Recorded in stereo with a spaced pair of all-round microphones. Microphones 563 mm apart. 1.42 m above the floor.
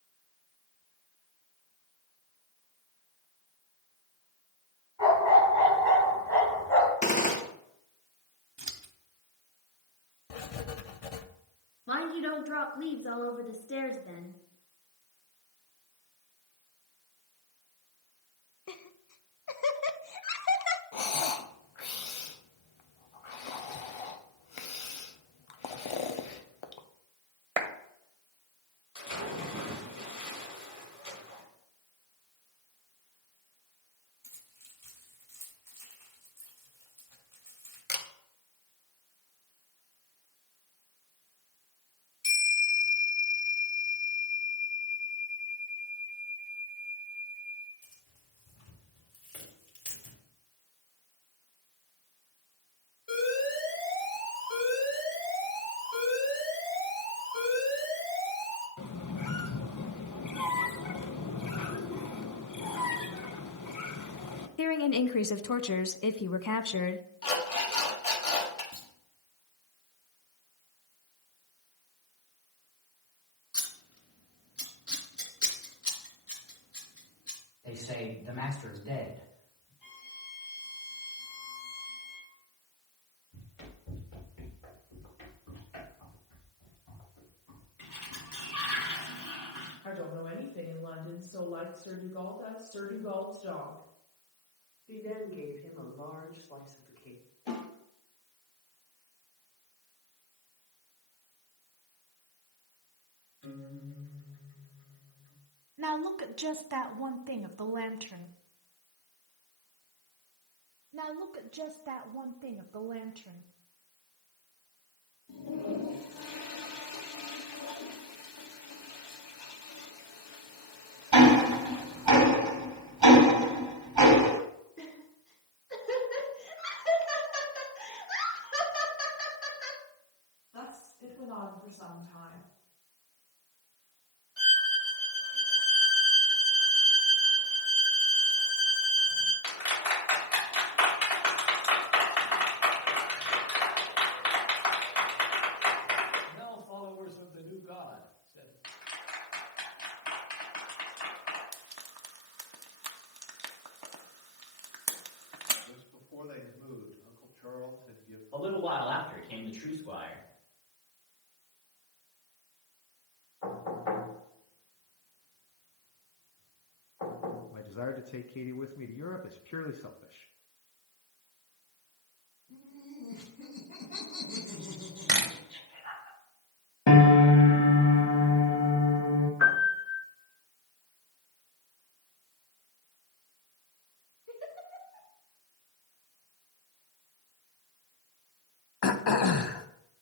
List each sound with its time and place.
5.0 s a dog barking: 35° left (ahead or behind), 4 m; by 6.9 s 25° left (ahead or behind), 3.5 m
7.0 s a gunshot: 15° left (ahead or behind), 1.0 m
8.6 s scissors: 50° right (ahead or behind), 0.8 m
10.3 s writing: 75° left (ahead or behind), 0.7 m
11.9 s a woman speaking: 20° left (ahead or behind), 1.5 m
18.7 s laughter: 35° left (ahead or behind), 0.5 m
20.9 s breathing: 55° left (ahead or behind), 0.7 m
27.6 s a clap: 75° right (ahead or behind), 1.1 m
28.9 s a splash: 70° left (ahead or behind), 3.5 m
34.2 s keys jangling: 35° left (ahead or behind), 4 m
37.9 s a camera shutter: 20° left (ahead or behind), 0.6 m
42.2 s a bell: 35° left (ahead or behind), 3 m
47.8 s tearing paper: 65° left (ahead or behind), 2.5 m
53.1 s an alarm: 45° left (ahead or behind), 2.5 m
58.8 s a squeak: 35° left (ahead or behind), 0.6 m
64.6 s a woman speaking: 35° left (ahead or behind), 0.5 m
67.2 s an alarm clock: 70° left (ahead or behind), 1.8 m
68.7 s a clunk: 45° left (ahead or behind), 1.4 m
73.5 s scissors: 25° left (ahead or behind), 2.5 m
77.6 s a man speaking: 55° left (ahead or behind), 5 m
79.8 s a violin: 35° left (ahead or behind), 4.5 m
83.3 s running footsteps: 60° left (ahead or behind), 5 m; by 88.8 s 55° left (ahead or behind), 3 m
87.8 s a sliding door: 35° left (ahead or behind), 2.5 m
89.8 s a woman speaking: 80° left, 1.8 m
94.9 s a woman speaking: 15° left (ahead or behind), 3 m
97.5 s a snare drum: 50° left (ahead or behind), 5 m
103.4 s a guitar: 25° left (ahead or behind), 4 m
105.8 s a woman speaking: 40° right (ahead or behind), 0.7 m
110.9 s a woman speaking: 60° right (ahead or behind), 0.5 m
115.3 s a toilet flushing: 45° left (ahead or behind), 0.8 m
121.1 s ticking: 40° right (ahead or behind), 1.6 m
124.8 s laughter: 20° left (ahead or behind), 4 m
130.5 s a woman speaking: 80° left, 4 m
134.4 s a violin: 70° left (ahead or behind), 4 m
139.4 s a clap: 80° left, 3.5 m
146.3 s a man speaking: 50° left (ahead or behind), 1.9 m
148.6 s a clap: 75° left (ahead or behind), 4 m
151.5 s frying: 40° right (ahead or behind), 0.7 m
155.7 s a man speaking: 50° left (ahead or behind), 2.5 m
158.3 s a man speaking: 50° left (ahead or behind), 4.5 m
163.4 s knocking: 80° left, 3 m
167.5 s a man speaking: 35° left (ahead or behind), 0.6 m
172.5 s laughter: 70° left (ahead or behind), 5 m
175.1 s a camera shutter: 75° right (ahead or behind), 1.0 m
176.9 s a piano: 50° left (ahead or behind), 1.4 m
179.4 s a piano: 20° left (ahead or behind), 1.0 m
184.3 s a giggle: 35° left (ahead or behind), 3 m
188.8 s throat clearing: 45° left (ahead or behind), 0.6 m